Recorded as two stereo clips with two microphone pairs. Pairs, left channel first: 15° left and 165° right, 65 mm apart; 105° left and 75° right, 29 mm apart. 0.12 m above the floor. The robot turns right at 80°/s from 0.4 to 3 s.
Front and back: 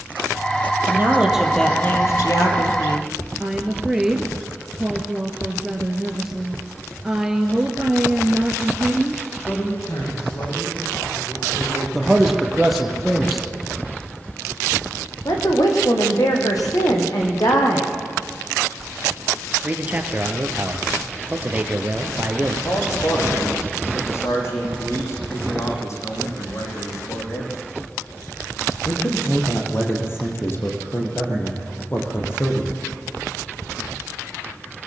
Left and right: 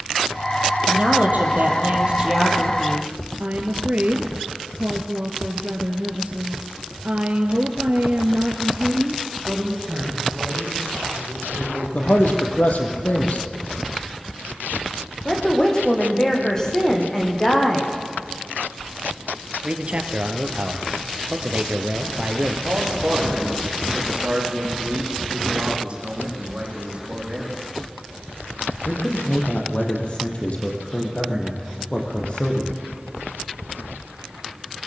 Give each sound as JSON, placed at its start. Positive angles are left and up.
{"t": 0.8, "sound": "a woman speaking", "azimuth_deg": -125, "distance_m": 3.5}
{"t": 3.4, "sound": "a woman speaking", "azimuth_deg": -85, "distance_m": 1.6}
{"t": 9.4, "sound": "a man speaking", "azimuth_deg": -20, "distance_m": 7.5}
{"t": 11.9, "sound": "a man speaking", "azimuth_deg": 105, "distance_m": 3.0}
{"t": 15.2, "sound": "a woman speaking", "azimuth_deg": 40, "distance_m": 5.0}
{"t": 19.6, "sound": "a man speaking", "azimuth_deg": -105, "distance_m": 2.0}
{"t": 22.6, "sound": "a man speaking", "azimuth_deg": -30, "distance_m": 7.0}
{"t": 28.9, "sound": "a man speaking", "azimuth_deg": 65, "distance_m": 4.0}